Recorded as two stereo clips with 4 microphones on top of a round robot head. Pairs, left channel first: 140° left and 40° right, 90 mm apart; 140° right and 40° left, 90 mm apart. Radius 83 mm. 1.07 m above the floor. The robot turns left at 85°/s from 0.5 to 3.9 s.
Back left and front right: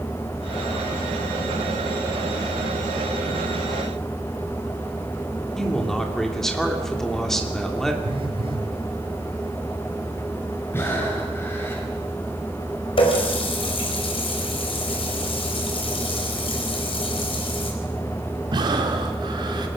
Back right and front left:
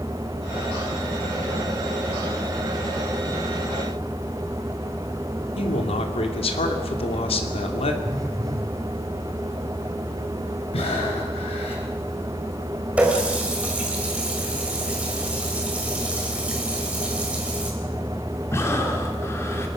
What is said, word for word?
He will not break his heart for the loss of that letter.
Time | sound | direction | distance
5.6 | a man speaking | 130° right | 2.5 m
8.0 | a phone buzzing | 15° right | 3 m
10.7 | breathing | 150° right | 5 m
13.0 | a running tap | 115° left | 4 m
18.5 | breathing | 80° right | 2.5 m